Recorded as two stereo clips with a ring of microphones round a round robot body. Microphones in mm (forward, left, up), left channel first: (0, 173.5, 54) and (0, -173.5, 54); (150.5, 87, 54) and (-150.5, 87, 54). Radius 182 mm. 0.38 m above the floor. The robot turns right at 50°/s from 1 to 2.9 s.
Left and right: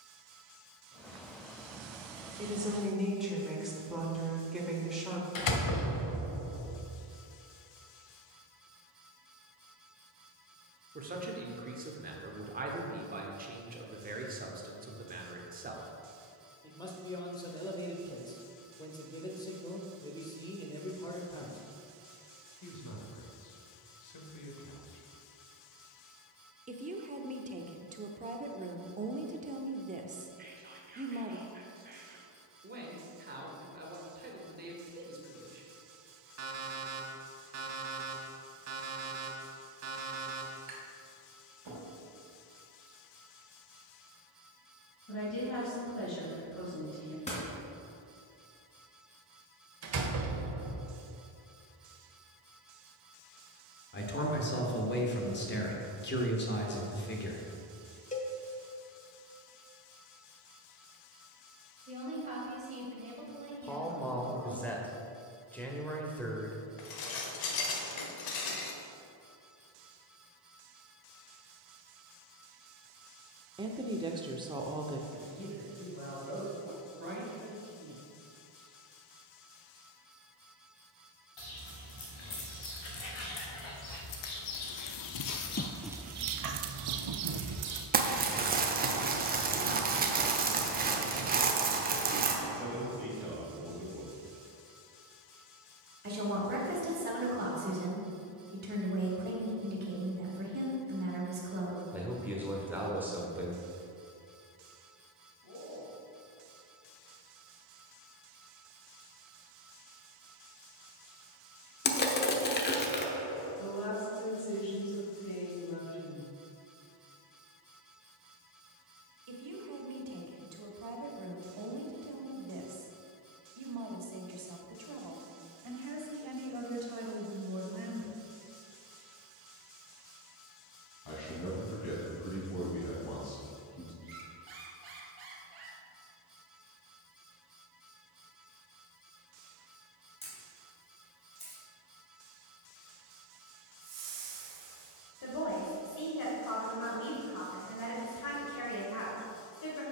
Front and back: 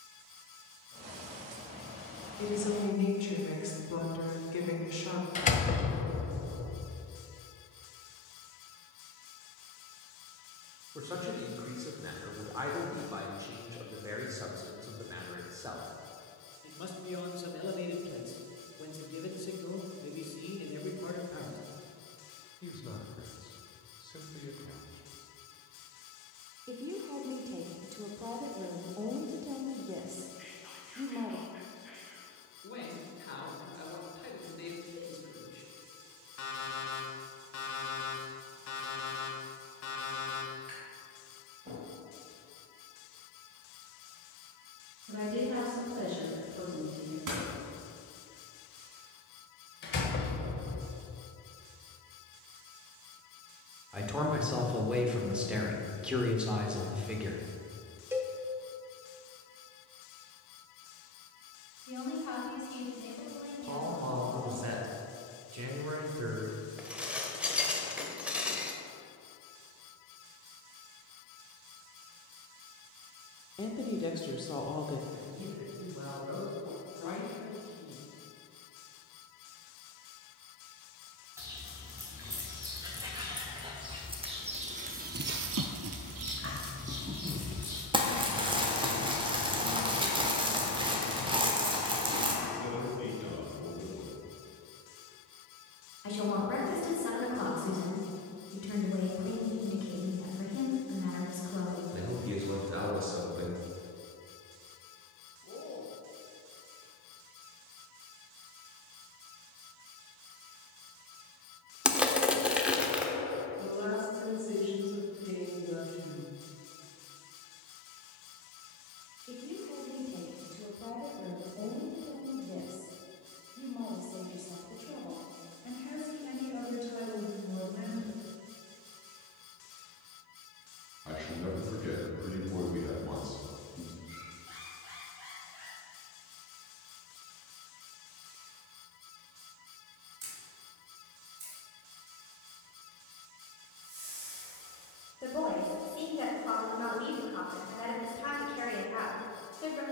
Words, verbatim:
It is only nature makes the blunder of giving the sharp. For such an increase of matter would either be by a change of the very substance of the matter itself. It must be on some elevated place, whence a given signal may be seen in every part of Paris. He is not a prince, simply a count. If you had me taken to a private room only to tell me this, you might have. When, how, and by what title did they obtain this privilege? But I did have some pleasure of proposing to you. I tore myself away from the staring, curious eyes of the figure. The only copies he was able to lay Paul Hall on the set, January third. Anthony Dexter saw all that. Right? I shall want breakfast at seven o'clock, Susan. He turned away, plainly indicating that for him the matter was closed. I hope he has worked out or something. The last sensations of pain left him. If you had been taken to a private room only to tell me this, you might have saved yourself the trouble. And has he any other title than Lord Lambeth? I shall never forget the pretty boy we had once. The boys, seeing that the clock would not leave the coffin and that it was time to carry it out, stood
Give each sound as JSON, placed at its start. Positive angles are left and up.
{"t": 2.4, "sound": "a woman speaking", "azimuth_deg": -25, "distance_m": 1.4}
{"t": 5.3, "sound": "a door slam", "azimuth_deg": 65, "distance_m": 1.5}
{"t": 10.9, "sound": "a man speaking", "azimuth_deg": -115, "distance_m": 1.3}
{"t": 16.6, "sound": "a man speaking", "azimuth_deg": 15, "distance_m": 1.3}
{"t": 22.6, "sound": "a man speaking", "azimuth_deg": 75, "distance_m": 1.7}
{"t": 26.7, "sound": "a woman speaking", "azimuth_deg": -115, "distance_m": 0.8}
{"t": 30.4, "sound": "whispering", "azimuth_deg": -90, "distance_m": 1.5}
{"t": 32.6, "sound": "a man speaking", "azimuth_deg": -40, "distance_m": 1.8}
{"t": 36.4, "sound": "an alarm clock", "azimuth_deg": -40, "distance_m": 1.4}
{"t": 40.7, "sound": "tapping", "azimuth_deg": -115, "distance_m": 2.5}
{"t": 45.1, "sound": "a woman speaking", "azimuth_deg": 135, "distance_m": 2.0}
{"t": 47.3, "sound": "a door slam", "azimuth_deg": 160, "distance_m": 2.5}
{"t": 49.8, "sound": "a door slam", "azimuth_deg": -50, "distance_m": 1.4}
{"t": 53.9, "sound": "a man speaking", "azimuth_deg": 95, "distance_m": 1.5}
{"t": 58.1, "sound": "a cowbell", "azimuth_deg": 110, "distance_m": 0.9}
{"t": 61.9, "sound": "a woman speaking", "azimuth_deg": -20, "distance_m": 2.5}
{"t": 63.6, "sound": "a man speaking", "azimuth_deg": 175, "distance_m": 1.3}
{"t": 66.8, "sound": "dishes clattering", "azimuth_deg": 95, "distance_m": 1.2}
{"t": 73.6, "sound": "a woman speaking", "azimuth_deg": -40, "distance_m": 0.8}
{"t": 75.1, "sound": "a man speaking", "azimuth_deg": 150, "distance_m": 2.5}
{"t": 76.6, "sound": "a woman speaking", "azimuth_deg": -30, "distance_m": 2.0}
{"t": 81.4, "sound": "footsteps", "azimuth_deg": 100, "distance_m": 3.0}
{"t": 87.9, "sound": "crumpling", "azimuth_deg": -120, "distance_m": 1.0}
{"t": 92.5, "sound": "a man speaking", "azimuth_deg": -5, "distance_m": 2.5}
{"t": 96.0, "sound": "a woman speaking", "azimuth_deg": -35, "distance_m": 2.0}
{"t": 101.9, "sound": "a man speaking", "azimuth_deg": -170, "distance_m": 1.4}
{"t": 105.4, "sound": "a man speaking", "azimuth_deg": 55, "distance_m": 2.0}
{"t": 111.8, "sound": "crushing", "azimuth_deg": 95, "distance_m": 1.0}
{"t": 113.6, "sound": "a woman speaking", "azimuth_deg": 115, "distance_m": 3.0}
{"t": 119.3, "sound": "a woman speaking", "azimuth_deg": -80, "distance_m": 1.7}
{"t": 125.6, "sound": "a woman speaking", "azimuth_deg": -65, "distance_m": 1.8}
{"t": 131.1, "sound": "a man speaking", "azimuth_deg": 90, "distance_m": 3.5}
{"t": 134.0, "sound": "a squeak", "azimuth_deg": -120, "distance_m": 1.8}
{"t": 140.2, "sound": "a camera shutter", "azimuth_deg": 160, "distance_m": 3.0}
{"t": 143.8, "sound": "a whoosh", "azimuth_deg": -130, "distance_m": 1.2}
{"t": 145.2, "sound": "a woman speaking", "azimuth_deg": 70, "distance_m": 1.9}